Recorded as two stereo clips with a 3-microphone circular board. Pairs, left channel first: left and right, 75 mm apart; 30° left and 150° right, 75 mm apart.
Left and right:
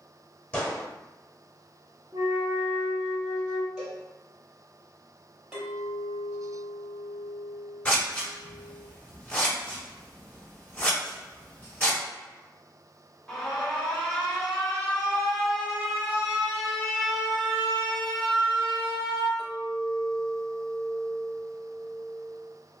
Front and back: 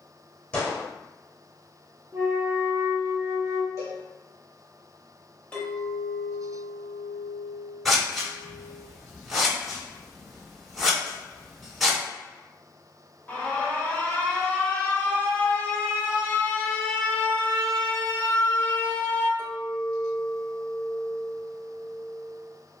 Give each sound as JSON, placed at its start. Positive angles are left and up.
{"t": 0.5, "sound": "a gunshot", "azimuth_deg": 60, "distance_m": 0.9}
{"t": 2.1, "sound": "a flute", "azimuth_deg": -100, "distance_m": 1.0}
{"t": 3.8, "sound": "a cowbell", "azimuth_deg": -10, "distance_m": 1.3}
{"t": 5.5, "sound": "a clink", "azimuth_deg": -25, "distance_m": 1.0}
{"t": 7.8, "sound": "scissors", "azimuth_deg": 125, "distance_m": 1.3}
{"t": 13.3, "sound": "an alarm", "azimuth_deg": 20, "distance_m": 0.9}
{"t": 19.4, "sound": "a clink", "azimuth_deg": -20, "distance_m": 0.6}